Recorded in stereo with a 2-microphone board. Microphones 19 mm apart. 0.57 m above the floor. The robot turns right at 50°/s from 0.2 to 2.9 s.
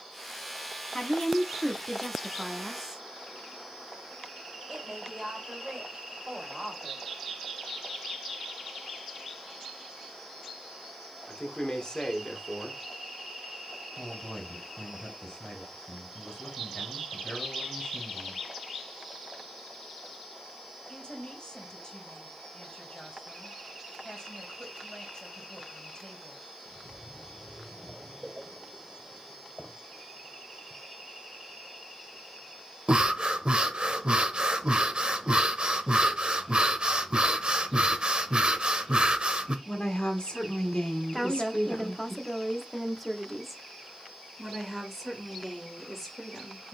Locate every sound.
0.9 s a woman speaking: 120° left, 0.8 m; by 3.0 s 145° right, 0.8 m
4.7 s a woman speaking: 35° right (ahead or behind), 2.5 m
11.3 s a man speaking: 40° left (ahead or behind), 1.4 m
14.0 s a man speaking: 35° left (ahead or behind), 2.5 m
20.9 s a woman speaking: 40° left (ahead or behind), 2.5 m
26.6 s a splash: 30° right (ahead or behind), 2.5 m
32.9 s breathing: 50° right (ahead or behind), 0.7 m
39.6 s a woman speaking: 55° left (ahead or behind), 1.5 m
41.1 s a woman speaking: centre (ahead or behind), 0.8 m
44.4 s a woman speaking: centre (ahead or behind), 1.7 m